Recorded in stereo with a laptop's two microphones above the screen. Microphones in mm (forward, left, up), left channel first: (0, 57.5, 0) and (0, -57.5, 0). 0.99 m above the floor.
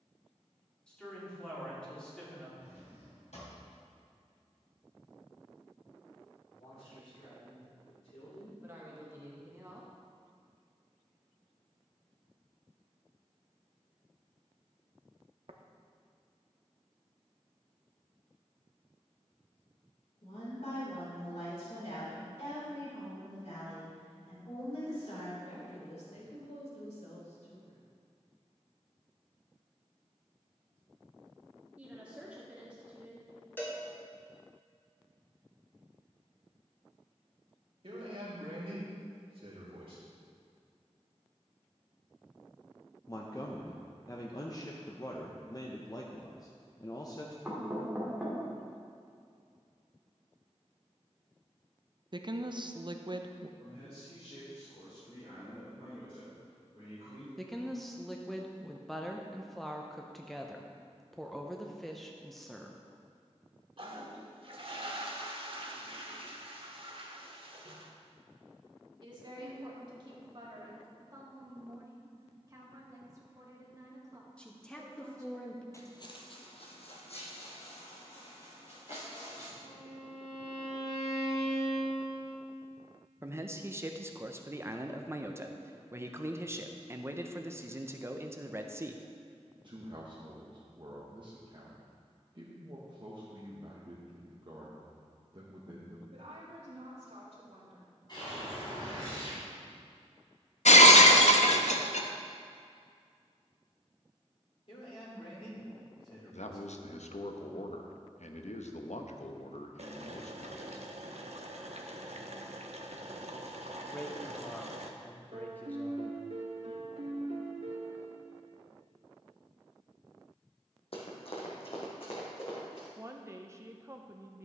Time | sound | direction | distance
0.9 | a man speaking | 10° left (ahead or behind) | 2.5 m
2.6 | a drawer | 85° left | 3 m
6.5 | a man speaking | 70° left (ahead or behind) | 3.5 m
8.6 | a man speaking | 20° right (ahead or behind) | 1.0 m
15.5 | tapping | 55° right (ahead or behind) | 0.6 m
20.2 | a woman speaking | 70° left (ahead or behind) | 3.5 m
25.4 | a woman speaking | 85° left | 3 m
31.8 | a woman speaking | 10° right (ahead or behind) | 1.9 m
33.6 | a cowbell | 15° left (ahead or behind) | 1.8 m
37.8 | a man speaking | 50° right (ahead or behind) | 2.5 m
43.1 | a man speaking | 30° left (ahead or behind) | 0.7 m
47.5 | knocking | 10° right (ahead or behind) | 1.6 m
52.1 | a woman speaking | 40° right (ahead or behind) | 0.6 m
53.6 | a man speaking | 60° left (ahead or behind) | 3 m
57.4 | a woman speaking | centre (ahead or behind) | 0.6 m
63.8 | a toilet flushing | 50° right (ahead or behind) | 0.9 m
69.0 | a woman speaking | 40° right (ahead or behind) | 1.9 m
71.0 | a woman speaking | 30° right (ahead or behind) | 1.4 m
74.4 | a woman speaking | 10° left (ahead or behind) | 1.4 m
75.7 | footsteps | 25° left (ahead or behind) | 1.2 m
79.5 | a violin | 60° right (ahead or behind) | 1.5 m
83.2 | a man speaking | 20° right (ahead or behind) | 0.6 m
89.5 | a man speaking | 45° right (ahead or behind) | 0.9 m
96.1 | a woman speaking | 60° right (ahead or behind) | 2 m
98.1 | a whoosh | 40° left (ahead or behind) | 3.5 m
100.7 | breaking glass | 80° left | 0.6 m
104.7 | a man speaking | 55° left (ahead or behind) | 3.5 m
106.3 | a man speaking | 80° left | 0.7 m
109.8 | boiling | 70° right (ahead or behind) | 0.7 m
113.9 | a man speaking | 15° left (ahead or behind) | 1.5 m
115.3 | a piano | 65° right (ahead or behind) | 1.1 m
120.9 | running footsteps | 55° left (ahead or behind) | 1.8 m
123.0 | a woman speaking | 25° right (ahead or behind) | 0.6 m